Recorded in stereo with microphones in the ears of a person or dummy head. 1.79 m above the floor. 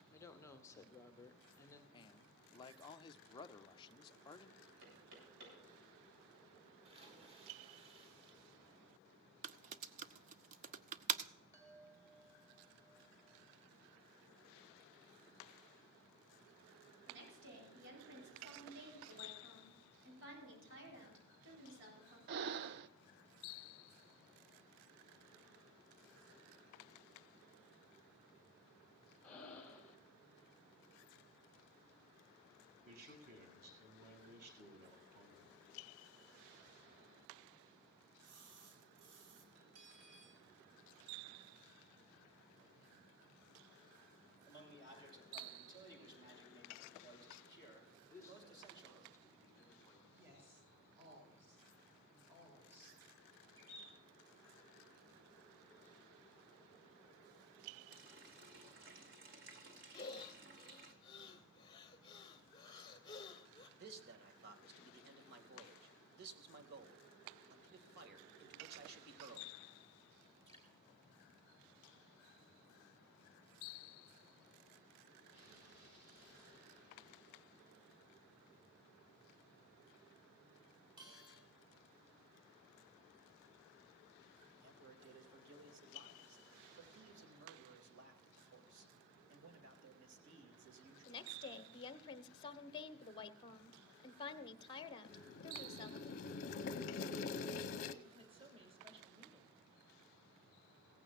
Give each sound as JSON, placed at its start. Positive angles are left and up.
{"t": 0.1, "sound": "a woman speaking", "side_deg": 15, "distance_m": 1.0}
{"t": 1.9, "sound": "a man speaking", "side_deg": 25, "distance_m": 0.5}
{"t": 4.8, "sound": "knocking", "side_deg": -55, "distance_m": 7.5}
{"t": 6.8, "sound": "a splash", "side_deg": -35, "distance_m": 2.0}
{"t": 9.4, "sound": "typing on a keyboard", "side_deg": -40, "distance_m": 0.6}
{"t": 11.5, "sound": "a chime", "side_deg": -15, "distance_m": 2.0}
{"t": 17.1, "sound": "a woman speaking", "side_deg": -65, "distance_m": 8.5}
{"t": 22.3, "sound": "breathing", "side_deg": -50, "distance_m": 0.5}
{"t": 29.2, "sound": "breathing", "side_deg": 10, "distance_m": 3.0}
{"t": 32.9, "sound": "a man speaking", "side_deg": -50, "distance_m": 2.5}
{"t": 38.2, "sound": "a splash", "side_deg": -60, "distance_m": 3.0}
{"t": 39.5, "sound": "cutlery clinking", "side_deg": -70, "distance_m": 2.5}
{"t": 44.5, "sound": "a man speaking", "side_deg": -20, "distance_m": 7.0}
{"t": 48.1, "sound": "a man speaking", "side_deg": 15, "distance_m": 5.5}
{"t": 50.1, "sound": "a woman speaking", "side_deg": -10, "distance_m": 5.5}
{"t": 53.6, "sound": "a bird", "side_deg": -55, "distance_m": 5.5}
{"t": 57.9, "sound": "a running tap", "side_deg": -45, "distance_m": 1.2}
{"t": 59.9, "sound": "breathing", "side_deg": 25, "distance_m": 1.4}
{"t": 63.8, "sound": "a man speaking", "side_deg": -55, "distance_m": 2.0}
{"t": 70.5, "sound": "dripping", "side_deg": -35, "distance_m": 3.0}
{"t": 75.3, "sound": "an explosion", "side_deg": -40, "distance_m": 8.0}
{"t": 81.0, "sound": "a bell", "side_deg": -20, "distance_m": 4.5}
{"t": 84.5, "sound": "a man speaking", "side_deg": -60, "distance_m": 2.5}
{"t": 91.0, "sound": "a woman speaking", "side_deg": 30, "distance_m": 1.1}
{"t": 95.0, "sound": "boiling", "side_deg": 45, "distance_m": 0.8}
{"t": 98.0, "sound": "a woman speaking", "side_deg": -30, "distance_m": 2.5}